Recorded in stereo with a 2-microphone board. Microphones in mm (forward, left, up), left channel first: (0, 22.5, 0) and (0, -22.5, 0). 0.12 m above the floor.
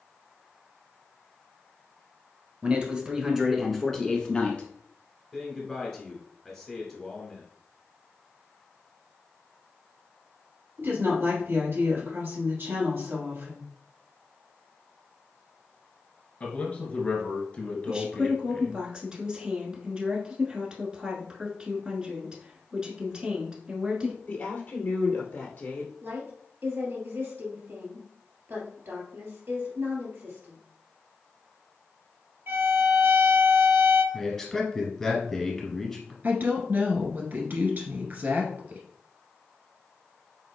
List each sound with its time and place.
2.6 s a man speaking: 25° right (ahead or behind), 1.2 m; by 4.7 s 35° left (ahead or behind), 1.2 m
5.3 s a man speaking: 15° left (ahead or behind), 1.3 m
10.8 s a woman speaking: 45° right (ahead or behind), 2.5 m
16.4 s a man speaking: 30° left (ahead or behind), 1.7 m
17.9 s a woman speaking: 20° right (ahead or behind), 1.2 m
24.3 s a woman speaking: 50° left (ahead or behind), 2 m
26.0 s a woman speaking: 55° right (ahead or behind), 2.5 m
32.5 s a violin: 65° right (ahead or behind), 1.2 m
34.1 s a man speaking: 10° left (ahead or behind), 1.4 m
36.2 s a woman speaking: 45° right (ahead or behind), 1.4 m